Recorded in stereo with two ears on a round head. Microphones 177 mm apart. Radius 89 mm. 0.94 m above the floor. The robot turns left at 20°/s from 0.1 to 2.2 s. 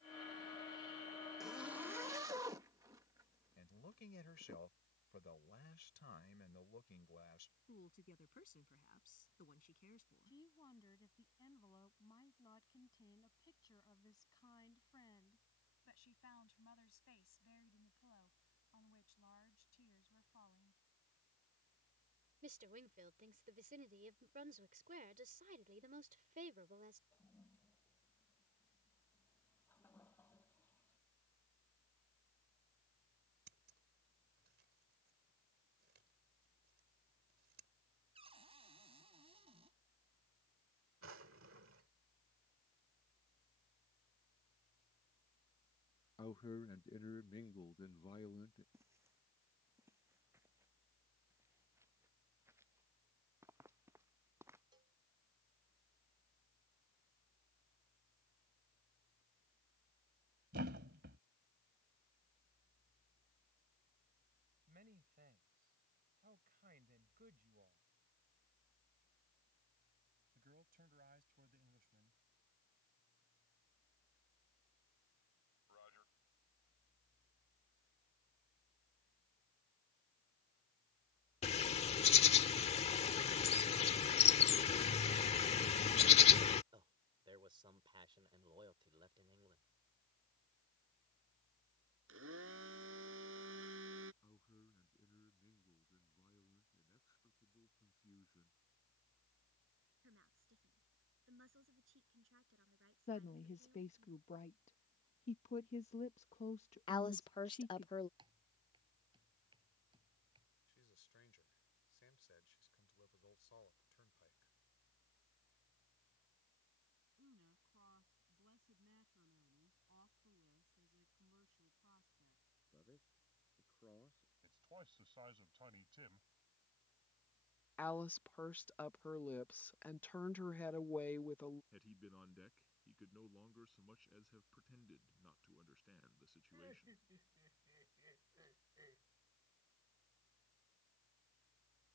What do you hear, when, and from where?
1.4 s a zipper: centre (ahead or behind); by 4.6 s 15° right (ahead or behind)
3.6 s a man speaking: 50° left (ahead or behind)
7.7 s a woman speaking: 40° left (ahead or behind)
10.3 s a woman speaking: 20° left (ahead or behind)
15.8 s a woman speaking: 85° left
22.4 s a woman speaking: 45° right (ahead or behind)
27.1 s a toilet flushing: 10° left (ahead or behind)
33.5 s scissors: 55° right (ahead or behind)
38.1 s a cupboard door: 30° right (ahead or behind)
41.0 s a drawer: 70° right (ahead or behind)
46.2 s a man speaking: 25° left (ahead or behind)
48.7 s footsteps: 15° right (ahead or behind)
54.7 s a cowbell: 25° right (ahead or behind)
60.5 s a thud: 60° right (ahead or behind)
64.7 s a man speaking: 50° right (ahead or behind)
70.3 s a man speaking: 50° right (ahead or behind)
75.7 s a man speaking: 80° left
81.4 s a bird: 35° left (ahead or behind)
86.7 s a man speaking: 25° right (ahead or behind)
92.1 s a blender: 80° right
94.2 s a man speaking: 20° left (ahead or behind)
100.0 s a woman speaking: 65° right (ahead or behind)
103.1 s a woman speaking: 35° left (ahead or behind)
106.9 s a woman speaking: 25° left (ahead or behind)
108.2 s typing on a keyboard: 25° right (ahead or behind)
110.7 s a man speaking: 70° left (ahead or behind)
117.2 s a woman speaking: 70° right (ahead or behind)
122.7 s a man speaking: 10° left (ahead or behind)
124.4 s a man speaking: 25° right (ahead or behind)
127.8 s a woman speaking: 10° left (ahead or behind)
131.7 s a man speaking: centre (ahead or behind)
136.5 s laughter: 20° right (ahead or behind)